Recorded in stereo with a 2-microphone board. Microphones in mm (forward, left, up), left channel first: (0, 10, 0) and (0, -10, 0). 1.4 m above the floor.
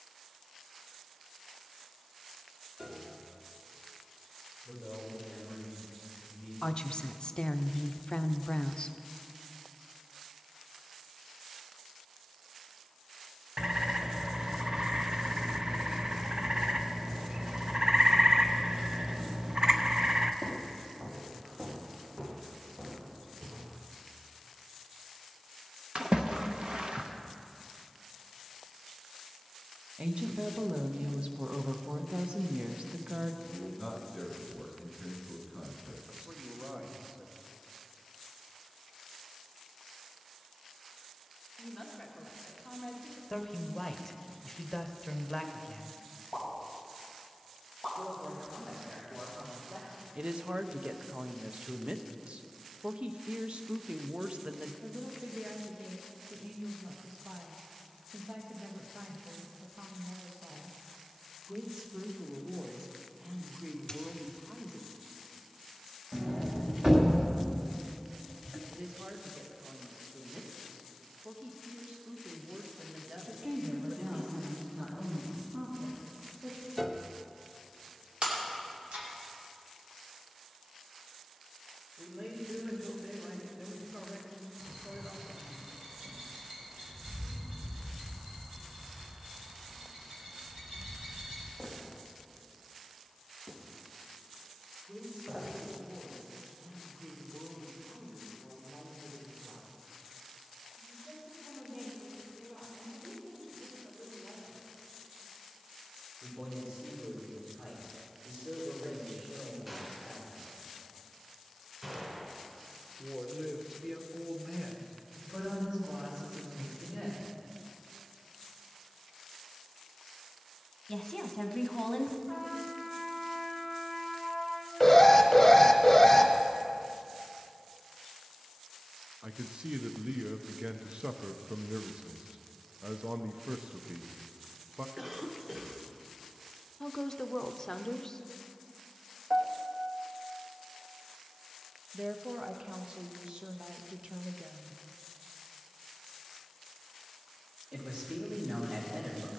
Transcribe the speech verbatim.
Archer sat staring beneath frowning brows. Ancient Babylonia was for over four thousand years the guard. You will not therefore enter into a contract. Before you arrive, you must recollect that Comrade serve him right if he does turn black again. It is hard to get Collinas to admit this, for he fears spoofing worse than the. For those who bear the gate, the angels must aspire, since I could never find her for common mortal fire. Great spiritual rewards and great worldly prizes. It is hard to get Collinas to admit this, for he fears spoofing worse than the devil. The stranger was down not only responsible, but we lay here until daylight, then we took our reckoning and started off fishing. Great spiritual rewards and great worldly prizes for a life within the clouds. Just before the gate, we arrived, and we didn't give us a little light. We pointed seaward to its height, the silver ring showing like a sky. Ward lived to be an old man. Put on his glasses and think again. Yes, yes, every hole in. I could see that Leah began to suffer from nervousness, as on the first occasion. But how goes the world, Saunders? Therefore I counsel you, Sir Knight, to turn again. It was speedily known at Edinburgh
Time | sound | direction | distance
2.8 | a piano | 40° right (ahead or behind) | 1.9 m
4.6 | a man speaking | 25° right (ahead or behind) | 3.5 m
6.6 | a woman speaking | 50° left (ahead or behind) | 0.5 m
13.6 | a bird | 35° right (ahead or behind) | 0.6 m
20.4 | footsteps | 40° right (ahead or behind) | 2.5 m
25.9 | a splash | 60° right (ahead or behind) | 0.8 m
30.0 | a woman speaking | 70° right (ahead or behind) | 0.9 m
33.4 | a man speaking | 10° right (ahead or behind) | 2 m
36.1 | a man speaking | 60° right (ahead or behind) | 1.3 m
41.6 | a woman speaking | 10° left (ahead or behind) | 2 m
43.3 | a man speaking | 10° left (ahead or behind) | 0.8 m
46.3 | a pop | 80° right | 4 m
48.0 | a man speaking | 55° right (ahead or behind) | 3 m
50.1 | a woman speaking | 75° right (ahead or behind) | 0.6 m
54.8 | a woman speaking | 75° right (ahead or behind) | 1.6 m
61.5 | a woman speaking | 35° right (ahead or behind) | 1.4 m
63.9 | a dropped coin | 45° left (ahead or behind) | 1.4 m
66.1 | a sliding door | 35° right (ahead or behind) | 1.2 m
68.7 | a woman speaking | 80° right | 1.6 m
73.3 | a woman speaking | 75° right (ahead or behind) | 2 m
76.8 | a piano | 5° right (ahead or behind) | 0.6 m
78.2 | breaking glass | 75° right (ahead or behind) | 2 m
82.0 | a man speaking | 45° right (ahead or behind) | 3.5 m
84.6 | a bird | 70° right (ahead or behind) | 5 m
91.6 | footsteps | 60° right (ahead or behind) | 3.5 m
94.9 | a woman speaking | 80° right | 3.5 m
100.8 | a woman speaking | 45° right (ahead or behind) | 4.5 m
106.2 | a man speaking | 55° right (ahead or behind) | 3.5 m
109.7 | a gunshot | 20° right (ahead or behind) | 3.5 m
113.0 | a woman speaking | 20° right (ahead or behind) | 1.3 m
115.1 | a woman speaking | 65° right (ahead or behind) | 5 m
120.9 | a woman speaking | 15° left (ahead or behind) | 0.9 m
122.3 | a trumpet | 20° right (ahead or behind) | 2 m
124.8 | an alarm | 10° left (ahead or behind) | 0.9 m
129.2 | a man speaking | 60° right (ahead or behind) | 0.5 m
135.0 | a cough | 25° right (ahead or behind) | 1.2 m
136.8 | a woman speaking | 25° left (ahead or behind) | 0.5 m
139.3 | a piano | 50° right (ahead or behind) | 0.9 m
141.9 | a woman speaking | 50° right (ahead or behind) | 0.9 m
147.7 | a man speaking | 65° right (ahead or behind) | 2.5 m